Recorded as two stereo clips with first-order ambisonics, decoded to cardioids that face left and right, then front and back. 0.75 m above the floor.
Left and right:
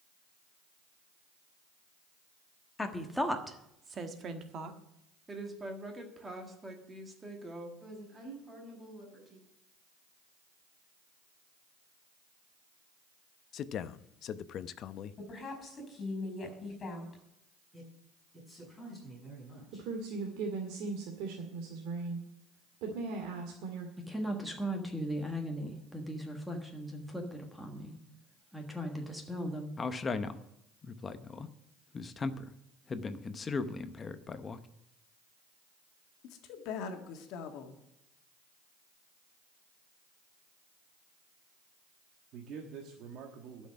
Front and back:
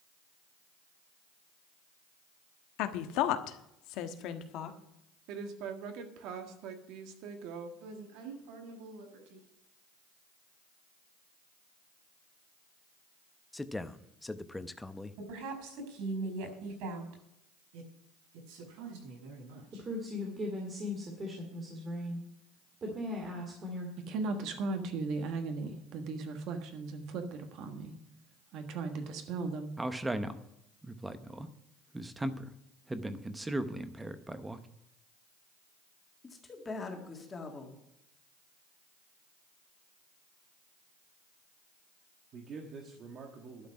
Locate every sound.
2.8 s a woman speaking: 15° left, 1.2 m; by 4.8 s 45° right, 1.5 m
5.3 s a woman speaking: 165° right, 1.8 m
7.8 s a woman speaking: 175° right, 5.5 m
13.5 s a man speaking: 80° left, 0.5 m
15.2 s a woman speaking: 160° left, 5 m
17.7 s a man speaking: straight behind, 6 m
19.7 s a woman speaking: 110° right, 2 m
24.0 s a woman speaking: straight behind, 1.4 m
29.8 s a man speaking: 115° left, 0.6 m
36.2 s a woman speaking: 70° left, 1.8 m
42.3 s a man speaking: 130° right, 1.4 m